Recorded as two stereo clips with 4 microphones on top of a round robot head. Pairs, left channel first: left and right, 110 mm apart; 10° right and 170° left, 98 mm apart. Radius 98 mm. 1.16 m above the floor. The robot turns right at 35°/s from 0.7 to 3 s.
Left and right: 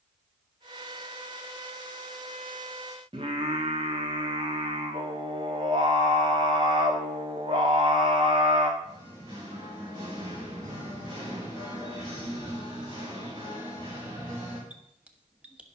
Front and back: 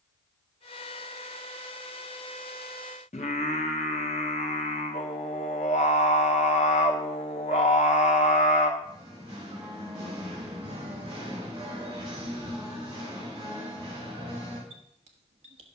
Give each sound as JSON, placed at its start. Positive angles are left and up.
{"t": 3.1, "sound": "singing", "azimuth_deg": -30, "distance_m": 0.8}
{"t": 8.8, "sound": "singing", "azimuth_deg": -140, "distance_m": 6.5}
{"t": 14.7, "sound": "a squeak", "azimuth_deg": -170, "distance_m": 1.3}